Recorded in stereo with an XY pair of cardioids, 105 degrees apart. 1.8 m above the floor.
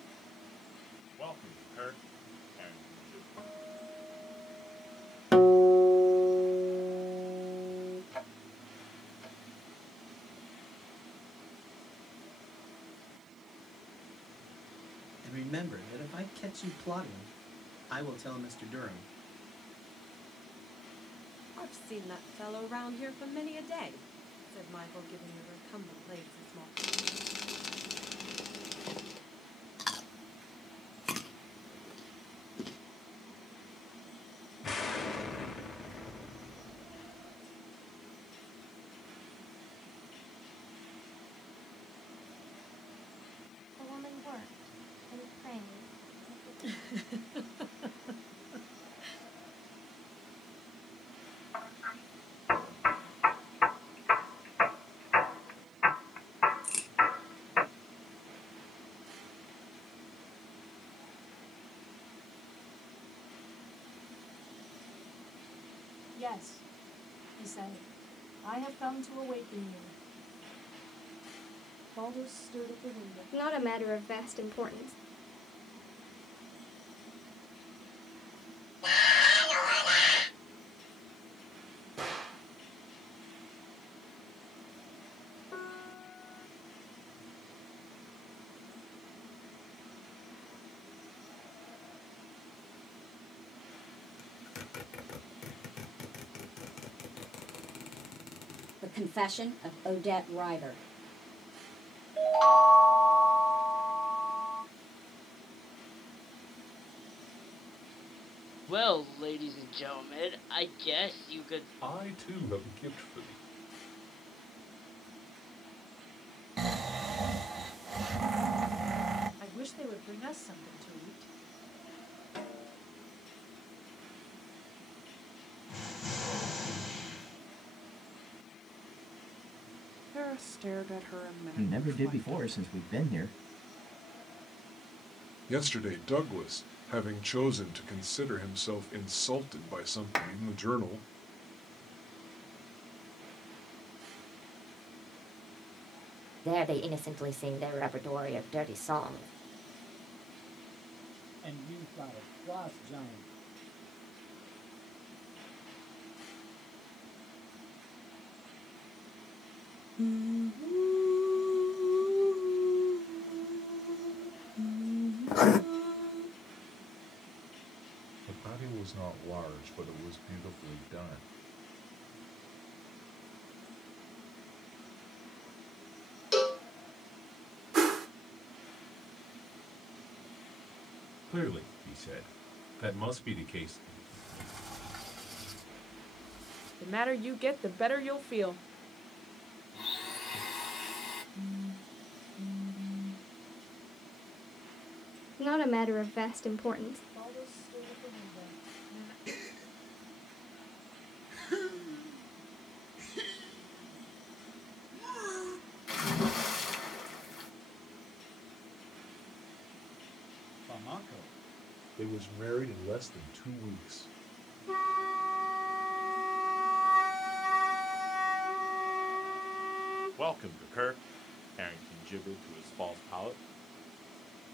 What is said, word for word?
Welcome, Kirk and And remember that if I catch you plotting, I will tell Mister Durham. I've seen that fellow round here for many a day, said Michael, giving the recumbent legs a small The woman worked and prayed. Yes, he said, I have come to awaken you. Baldus stood at the window. Not a matter of vast importance. The Confession of Odette Rider. Well, ladies and gentlemen, I guess you could... I too have a gift for you. I wish they would bring us something to eat. Stared at her a minute. He never did before since we've been here. Yesterday, Douglas, having chosen to consider himself insulted by something in the journal, there they innocently sing their repertory of dirty songs. And you thought a frost giant. The body was not large, but it was beautifully done. Clearly, he said, that must be the case. The madder you get, the better you'll feel. Not a matter of vast importance. They was married in less than two weeks. Welcome to Kirk, carrying Jibber to his false palate.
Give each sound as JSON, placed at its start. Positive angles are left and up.
{"t": 1.2, "sound": "a man speaking", "azimuth_deg": 45, "distance_m": 1.3}
{"t": 3.4, "sound": "a guitar", "azimuth_deg": 0, "distance_m": 1.6}
{"t": 5.3, "sound": "a guitar", "azimuth_deg": 0, "distance_m": 0.8}
{"t": 8.1, "sound": "ticking", "azimuth_deg": 0, "distance_m": 0.9}
{"t": 15.2, "sound": "a man speaking", "azimuth_deg": 5, "distance_m": 1.4}
{"t": 21.6, "sound": "a woman speaking", "azimuth_deg": 25, "distance_m": 1.1}
{"t": 26.8, "sound": "frying", "azimuth_deg": 35, "distance_m": 0.6}
{"t": 29.8, "sound": "chewing", "azimuth_deg": 20, "distance_m": 0.7}
{"t": 34.6, "sound": "an explosion", "azimuth_deg": 35, "distance_m": 0.8}
{"t": 43.8, "sound": "a woman speaking", "azimuth_deg": -10, "distance_m": 1.8}
{"t": 46.5, "sound": "a giggle", "azimuth_deg": -10, "distance_m": 0.5}
{"t": 51.5, "sound": "hammering", "azimuth_deg": 40, "distance_m": 1.8}
{"t": 56.6, "sound": "a crack", "azimuth_deg": 20, "distance_m": 0.6}
{"t": 66.2, "sound": "a woman speaking", "azimuth_deg": 20, "distance_m": 1.5}
{"t": 72.0, "sound": "a woman speaking", "azimuth_deg": -25, "distance_m": 0.8}
{"t": 73.3, "sound": "a woman speaking", "azimuth_deg": 35, "distance_m": 1.1}
{"t": 78.8, "sound": "a shout", "azimuth_deg": 55, "distance_m": 1.2}
{"t": 82.0, "sound": "a gunshot", "azimuth_deg": -25, "distance_m": 0.9}
{"t": 85.5, "sound": "a piano", "azimuth_deg": 50, "distance_m": 0.9}
{"t": 94.2, "sound": "a zipper", "azimuth_deg": 65, "distance_m": 0.8}
{"t": 98.8, "sound": "a woman speaking", "azimuth_deg": -20, "distance_m": 0.8}
{"t": 102.2, "sound": "a chime", "azimuth_deg": -20, "distance_m": 0.6}
{"t": 108.7, "sound": "laughter", "azimuth_deg": 45, "distance_m": 0.6}
{"t": 111.8, "sound": "a man speaking", "azimuth_deg": 25, "distance_m": 1.6}
{"t": 116.6, "sound": "snoring", "azimuth_deg": -35, "distance_m": 0.6}
{"t": 119.4, "sound": "a woman speaking", "azimuth_deg": -5, "distance_m": 1.3}
{"t": 122.3, "sound": "a snare drum", "azimuth_deg": 25, "distance_m": 1.7}
{"t": 125.7, "sound": "an explosion", "azimuth_deg": 35, "distance_m": 1.8}
{"t": 130.1, "sound": "a woman speaking", "azimuth_deg": -25, "distance_m": 0.7}
{"t": 131.6, "sound": "a man speaking", "azimuth_deg": -35, "distance_m": 1.1}
{"t": 135.5, "sound": "a man speaking", "azimuth_deg": 0, "distance_m": 1.0}
{"t": 140.2, "sound": "a clap", "azimuth_deg": 5, "distance_m": 1.3}
{"t": 146.4, "sound": "a woman speaking", "azimuth_deg": -15, "distance_m": 0.8}
{"t": 151.4, "sound": "a man speaking", "azimuth_deg": -40, "distance_m": 1.0}
{"t": 160.0, "sound": "singing", "azimuth_deg": -5, "distance_m": 1.1}
{"t": 165.3, "sound": "writing", "azimuth_deg": 65, "distance_m": 0.6}
{"t": 168.3, "sound": "a man speaking", "azimuth_deg": -65, "distance_m": 0.8}
{"t": 176.3, "sound": "a cowbell", "azimuth_deg": 25, "distance_m": 1.1}
{"t": 177.7, "sound": "a whoosh", "azimuth_deg": -55, "distance_m": 0.7}
{"t": 181.3, "sound": "a man speaking", "azimuth_deg": -15, "distance_m": 1.7}
{"t": 183.9, "sound": "a sliding door", "azimuth_deg": -15, "distance_m": 1.6}
{"t": 186.8, "sound": "a woman speaking", "azimuth_deg": -10, "distance_m": 0.6}
{"t": 189.7, "sound": "a blender", "azimuth_deg": 55, "distance_m": 1.3}
{"t": 191.3, "sound": "a phone buzzing", "azimuth_deg": 15, "distance_m": 1.5}
{"t": 195.4, "sound": "a woman speaking", "azimuth_deg": 20, "distance_m": 0.9}
{"t": 197.2, "sound": "a woman speaking", "azimuth_deg": 50, "distance_m": 1.2}
{"t": 199.3, "sound": "a gasp", "azimuth_deg": -5, "distance_m": 1.1}
{"t": 205.9, "sound": "a splash", "azimuth_deg": 55, "distance_m": 1.3}
{"t": 210.7, "sound": "a man speaking", "azimuth_deg": 15, "distance_m": 1.7}
{"t": 212.0, "sound": "a man speaking", "azimuth_deg": -20, "distance_m": 1.1}
{"t": 214.7, "sound": "a flute", "azimuth_deg": 5, "distance_m": 1.0}
{"t": 220.2, "sound": "a man speaking", "azimuth_deg": 5, "distance_m": 0.5}